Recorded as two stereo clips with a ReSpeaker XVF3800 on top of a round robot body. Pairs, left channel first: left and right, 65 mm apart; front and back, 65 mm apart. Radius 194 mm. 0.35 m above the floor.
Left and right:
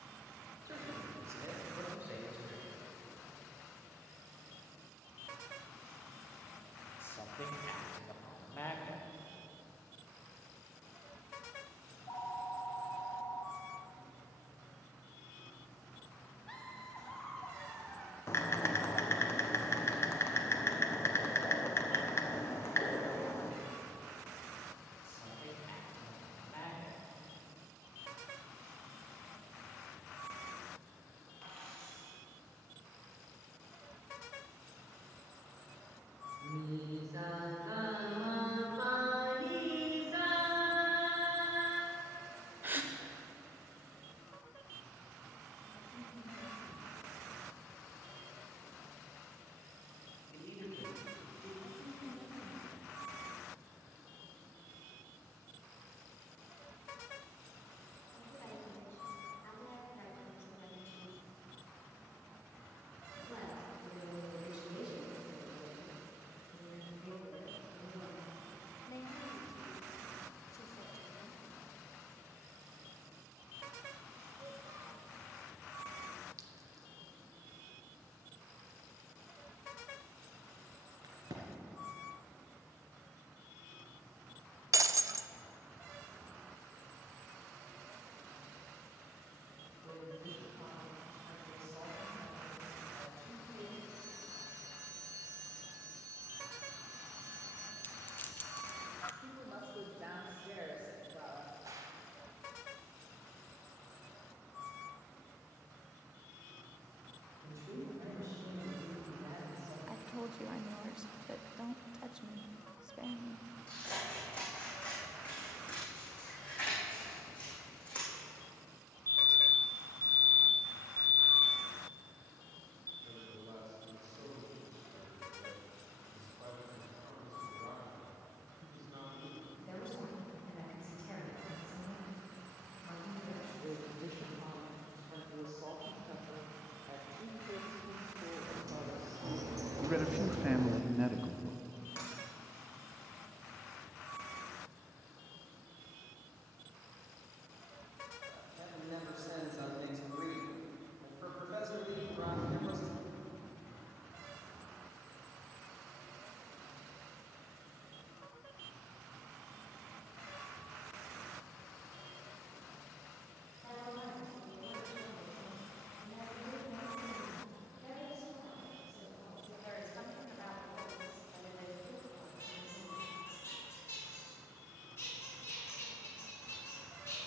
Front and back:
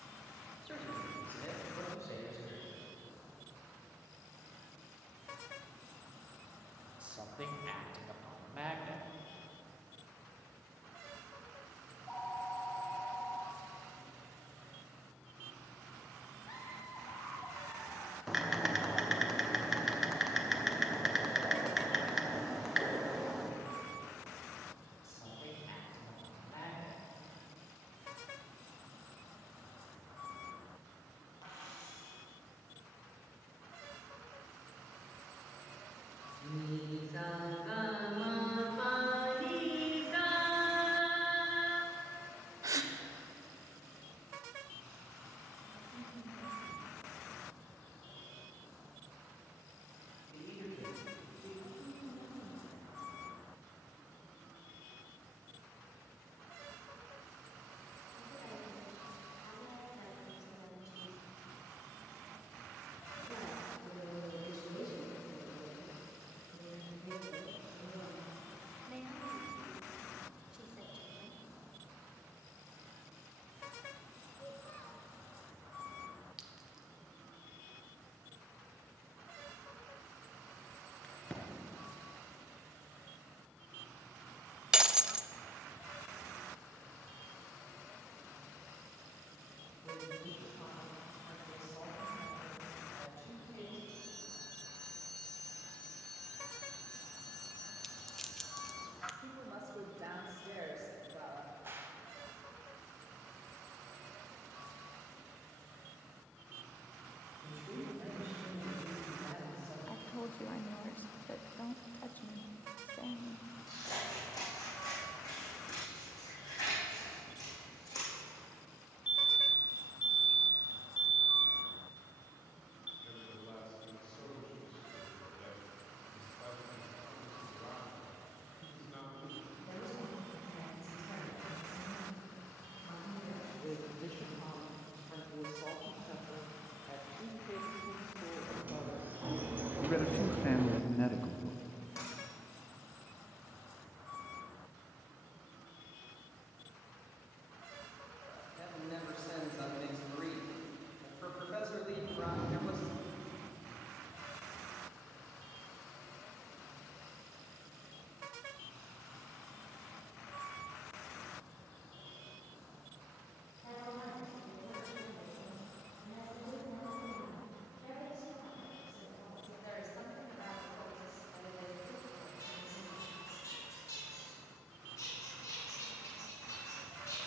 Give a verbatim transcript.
Ni sa ga ma pa ni sa. Hindi ko nakalimutan. Okay, Rajesh. I like that answer by choosing. But the situation is different. In paper, you won. Neha, you see, she said chicken. With Mister Tom at the salt and pepper, and two kids. People must go downstairs, bruh. Between Lynch and Lady Gaga song. I've told you I'm yours, but don't touch me. Spare me. Nevertheless, he was so true to spirit that, despite having currents around him, he was not moving. There was one, and it's terrible, isn't it? Mine Yes, with Mister Tom sprinkled with salt and pepper, and two cake spoons full of butter. He read a few family medical books. Uh, heaven never sends unmixed breed. And for Professor Lee Brown, there was. Never mind the worst endings. Let's do one at the end. There is one, so there is something about the voices, but it is difficult to distinguish.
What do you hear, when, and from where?
0.7 s a man speaking: 80° right, 2.5 m; by 2.7 s 10° right, 3 m
7.0 s a man speaking: 120° left, 1.8 m
11.9 s a phone ringing: 75° left, 1.1 m
16.5 s laughter: 10° left, 3 m
18.3 s typing on a keyboard: 100° left, 1.3 m
25.0 s a man speaking: 35° left, 4 m
31.4 s a dropped coin: 15° left, 5 m
36.4 s singing: 75° right, 3 m
42.6 s a gasp: 145° right, 0.9 m
45.7 s a woman speaking: 155° left, 1.9 m
50.3 s a man speaking: 40° left, 3.5 m
51.6 s a woman speaking: 5° right, 2 m
58.1 s a woman speaking: 35° left, 4 m
63.2 s a woman speaking: 15° right, 5 m
68.9 s a woman speaking: 105° left, 1.7 m
74.4 s a child speaking: 55° right, 1.8 m
76.4 s a clink: 100° right, 1.3 m
81.0 s a crack: 75° right, 2 m
84.7 s breaking glass: 100° right, 0.6 m
89.8 s a woman speaking: 45° right, 4.5 m
93.9 s a bell: 80° right, 1.6 m
97.8 s a rattle: 80° left, 1.0 m
99.2 s a woman speaking: 145° right, 1.5 m
101.6 s a gunshot: 125° right, 0.9 m
107.4 s a man speaking: 105° right, 2.5 m
109.9 s a woman speaking: 25° right, 0.8 m
113.7 s scissors: 20° left, 4.5 m
119.1 s a fire alarm: 100° right, 4 m
123.0 s a man speaking: 75° right, 3 m
129.6 s a woman speaking: 15° left, 2.5 m
133.6 s a woman speaking: 65° right, 1.5 m
138.5 s a sliding door: 115° right, 0.6 m
139.8 s a man speaking: 35° right, 0.9 m
142.0 s a dropped coin: 35° left, 4.5 m
148.3 s a man speaking: 70° right, 3.5 m
151.9 s a whoosh: 90° right, 3 m
163.6 s a woman speaking: 10° left, 5 m
169.6 s a woman speaking: 30° left, 3.5 m
172.4 s a squeak: 35° left, 4 m